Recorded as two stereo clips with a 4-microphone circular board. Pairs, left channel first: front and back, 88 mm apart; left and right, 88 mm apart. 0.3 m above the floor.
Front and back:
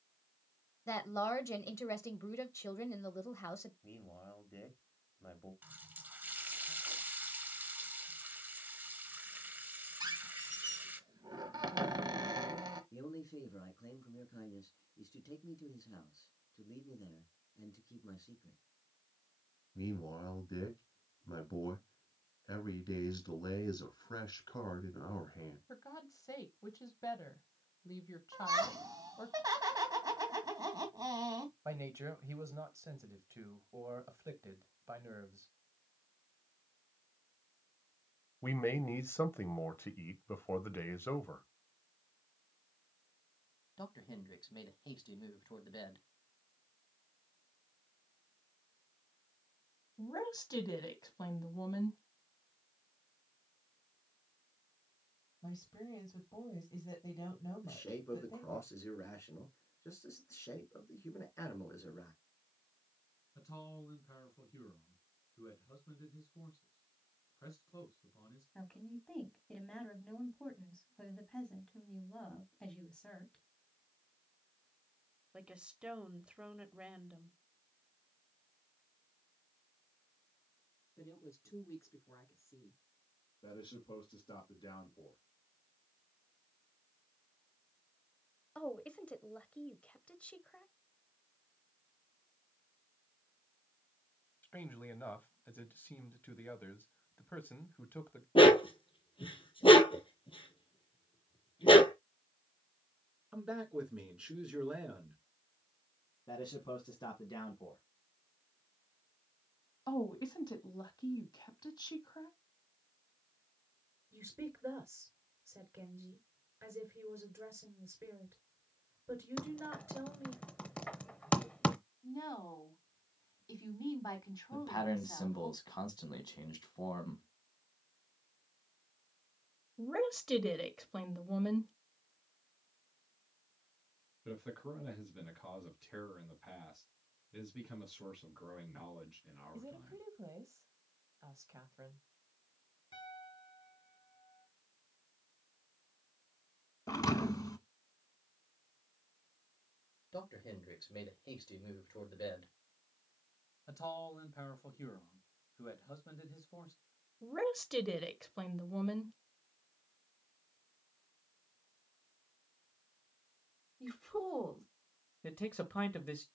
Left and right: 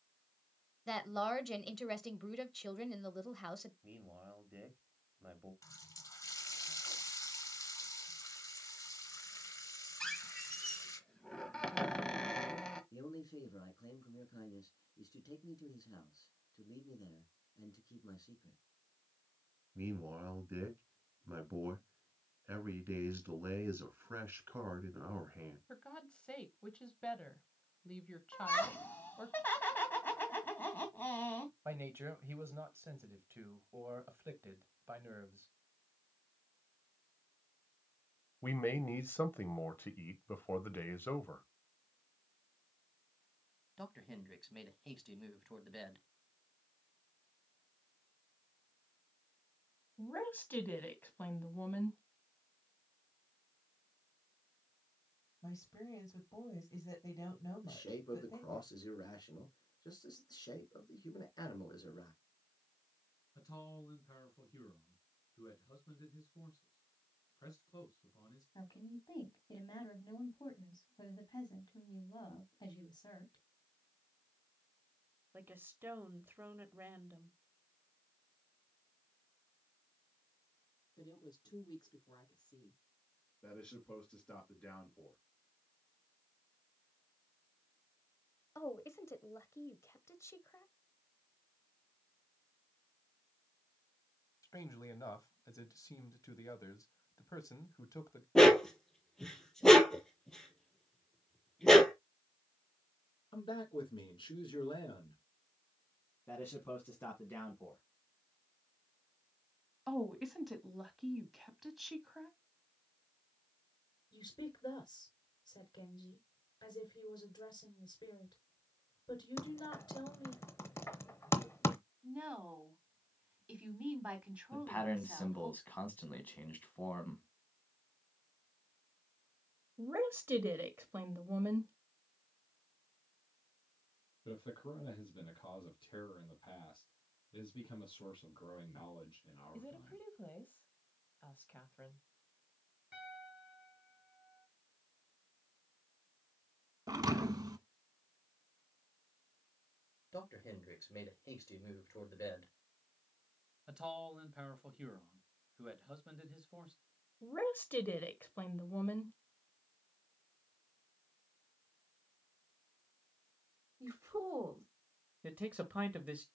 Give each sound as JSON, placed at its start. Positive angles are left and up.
{"t": 0.9, "sound": "a woman speaking", "azimuth_deg": 0, "distance_m": 1.2}
{"t": 3.8, "sound": "a man speaking", "azimuth_deg": -35, "distance_m": 1.7}
{"t": 5.6, "sound": "a running tap", "azimuth_deg": 120, "distance_m": 0.9}
{"t": 10.0, "sound": "a squeak", "azimuth_deg": 170, "distance_m": 1.0}
{"t": 12.9, "sound": "a man speaking", "azimuth_deg": 45, "distance_m": 3.0}
{"t": 19.8, "sound": "a man speaking", "azimuth_deg": -25, "distance_m": 2.5}
{"t": 25.7, "sound": "a woman speaking", "azimuth_deg": 15, "distance_m": 1.4}
{"t": 28.3, "sound": "laughter", "azimuth_deg": 150, "distance_m": 2.5}
{"t": 31.6, "sound": "a man speaking", "azimuth_deg": -140, "distance_m": 1.6}
{"t": 38.4, "sound": "a man speaking", "azimuth_deg": 40, "distance_m": 1.1}
{"t": 43.8, "sound": "a man speaking", "azimuth_deg": 0, "distance_m": 1.7}
{"t": 50.0, "sound": "a woman speaking", "azimuth_deg": 25, "distance_m": 1.8}
{"t": 55.4, "sound": "a woman speaking", "azimuth_deg": 40, "distance_m": 5.5}
{"t": 57.6, "sound": "a man speaking", "azimuth_deg": 55, "distance_m": 4.0}
{"t": 63.4, "sound": "a man speaking", "azimuth_deg": 50, "distance_m": 4.0}
{"t": 68.5, "sound": "a woman speaking", "azimuth_deg": 80, "distance_m": 2.5}
{"t": 75.3, "sound": "a woman speaking", "azimuth_deg": -115, "distance_m": 1.3}
{"t": 81.0, "sound": "a woman speaking", "azimuth_deg": 55, "distance_m": 3.5}
{"t": 83.4, "sound": "a man speaking", "azimuth_deg": 15, "distance_m": 3.5}
{"t": 88.5, "sound": "a woman speaking", "azimuth_deg": 65, "distance_m": 1.0}
{"t": 94.4, "sound": "a man speaking", "azimuth_deg": 60, "distance_m": 1.6}
{"t": 98.3, "sound": "a dog barking", "azimuth_deg": 5, "distance_m": 1.7}
{"t": 103.3, "sound": "a man speaking", "azimuth_deg": 100, "distance_m": 4.0}
{"t": 106.3, "sound": "a man speaking", "azimuth_deg": 25, "distance_m": 2.5}
{"t": 109.9, "sound": "a woman speaking", "azimuth_deg": 0, "distance_m": 2.0}
{"t": 114.1, "sound": "a woman speaking", "azimuth_deg": 120, "distance_m": 5.0}
{"t": 119.4, "sound": "typing on a keyboard", "azimuth_deg": 65, "distance_m": 0.8}
{"t": 122.0, "sound": "a woman speaking", "azimuth_deg": -20, "distance_m": 2.5}
{"t": 124.5, "sound": "a man speaking", "azimuth_deg": 20, "distance_m": 2.0}
{"t": 129.8, "sound": "a woman speaking", "azimuth_deg": -90, "distance_m": 1.0}
{"t": 134.2, "sound": "a man speaking", "azimuth_deg": 95, "distance_m": 3.5}
{"t": 139.5, "sound": "a woman speaking", "azimuth_deg": 150, "distance_m": 1.7}
{"t": 142.9, "sound": "a piano", "azimuth_deg": -15, "distance_m": 2.5}
{"t": 146.9, "sound": "a thud", "azimuth_deg": -45, "distance_m": 0.6}
{"t": 150.1, "sound": "a man speaking", "azimuth_deg": 35, "distance_m": 5.0}
{"t": 153.7, "sound": "a man speaking", "azimuth_deg": -15, "distance_m": 1.5}
{"t": 157.2, "sound": "a woman speaking", "azimuth_deg": 90, "distance_m": 1.0}
{"t": 163.8, "sound": "a woman speaking", "azimuth_deg": -80, "distance_m": 1.4}
{"t": 165.2, "sound": "a man speaking", "azimuth_deg": -40, "distance_m": 1.1}